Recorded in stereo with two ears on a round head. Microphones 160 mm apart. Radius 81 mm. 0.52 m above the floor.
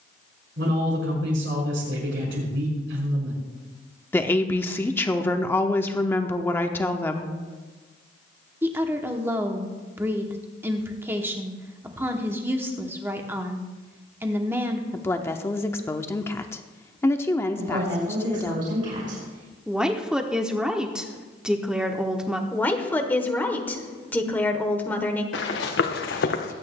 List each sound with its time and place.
0.6 s a man speaking: 65° right (ahead or behind), 5.5 m
4.1 s a woman speaking: 10° left (ahead or behind), 0.8 m
8.6 s a woman speaking: 15° right (ahead or behind), 1.0 m
14.9 s a woman speaking: 15° left (ahead or behind), 0.7 m
17.6 s a woman speaking: 40° right (ahead or behind), 5 m
19.7 s a woman speaking: 5° right (ahead or behind), 1.0 m
22.5 s a woman speaking: 10° left (ahead or behind), 1.4 m
25.3 s running footsteps: 80° left, 2.5 m; by 26.5 s 65° left (ahead or behind), 1.2 m